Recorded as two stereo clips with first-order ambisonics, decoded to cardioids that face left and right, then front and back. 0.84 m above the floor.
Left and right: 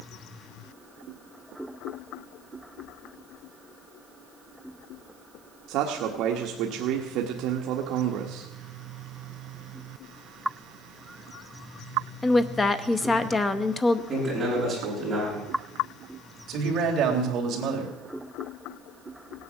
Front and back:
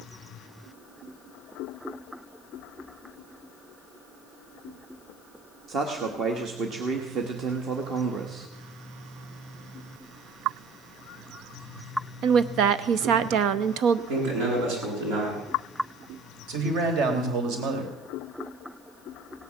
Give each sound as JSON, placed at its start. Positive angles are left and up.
{"t": 5.7, "sound": "a man speaking", "azimuth_deg": -125, "distance_m": 1.4}
{"t": 12.2, "sound": "a woman speaking", "azimuth_deg": 160, "distance_m": 0.8}
{"t": 14.1, "sound": "a man speaking", "azimuth_deg": -175, "distance_m": 7.5}
{"t": 16.5, "sound": "a man speaking", "azimuth_deg": -145, "distance_m": 3.0}